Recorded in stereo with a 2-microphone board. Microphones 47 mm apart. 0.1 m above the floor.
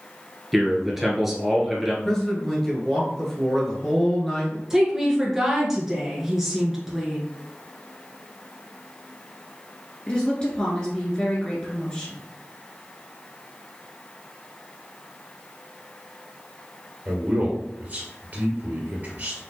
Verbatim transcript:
Here, the temples all evidently... President Lincoln walked the floor the whole night. Take me for God today, he seemed to plead. It is looked upon as being very great promotion. And Will is deeply interested.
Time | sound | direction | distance
0.5 | a man speaking | 5° right (ahead or behind) | 1.2 m
2.0 | a man speaking | 10° left (ahead or behind) | 1.4 m
4.7 | a woman speaking | 10° right (ahead or behind) | 1.3 m
10.1 | a woman speaking | 20° left (ahead or behind) | 1.5 m
17.1 | a man speaking | 40° right (ahead or behind) | 2.5 m